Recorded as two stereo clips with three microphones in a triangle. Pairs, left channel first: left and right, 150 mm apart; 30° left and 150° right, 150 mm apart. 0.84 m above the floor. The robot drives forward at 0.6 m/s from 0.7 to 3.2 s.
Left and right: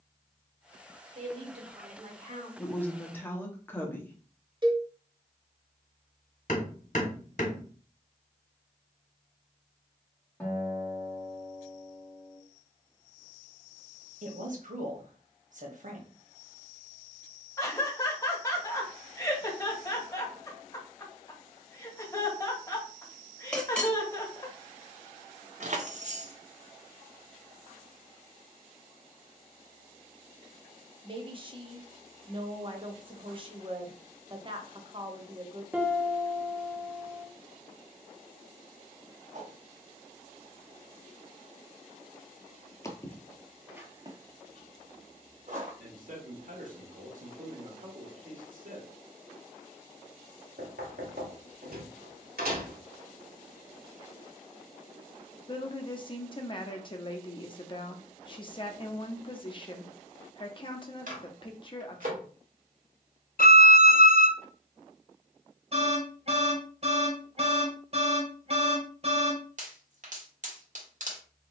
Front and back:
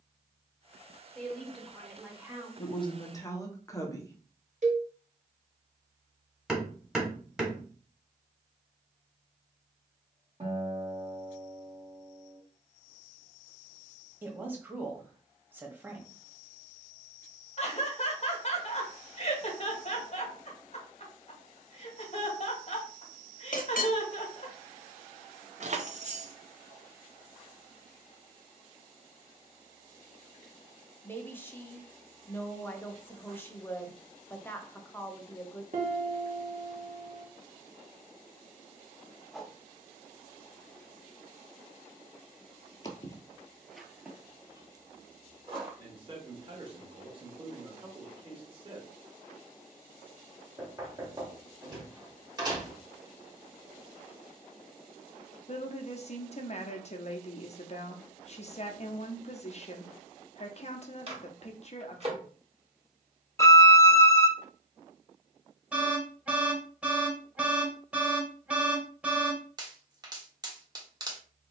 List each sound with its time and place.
1.1 s a woman speaking: 50° right, 1.7 m; by 2.5 s 85° right, 1.4 m
2.6 s a woman speaking: 20° left, 1.0 m; by 4.2 s 40° left, 0.9 m
4.6 s a cowbell: 140° right, 0.9 m
6.5 s hammering: 125° left, 1.3 m
10.4 s a guitar: 170° left, 2 m
14.2 s a woman speaking: 75° right, 1.2 m
17.6 s laughter: 30° left, 1.2 m
23.5 s a clink: 5° left, 0.7 m
25.6 s keys jangling: 120° right, 0.6 m
31.0 s a woman speaking: 45° right, 0.8 m
35.7 s a piano: 165° right, 1.3 m
39.3 s a whoosh: 60° right, 0.9 m
42.8 s footsteps: 50° left, 0.9 m; by 45.7 s 100° right, 1.6 m
45.8 s a man speaking: 95° right, 1.4 m
50.6 s knocking: 85° right, 1.2 m
55.5 s a woman speaking: 50° left, 0.7 m
61.1 s a microwave: 105° right, 1.5 m
63.4 s a violin: 100° left, 0.5 m
65.7 s an alarm: 70° right, 1.2 m
69.6 s a pop: 90° right, 1.1 m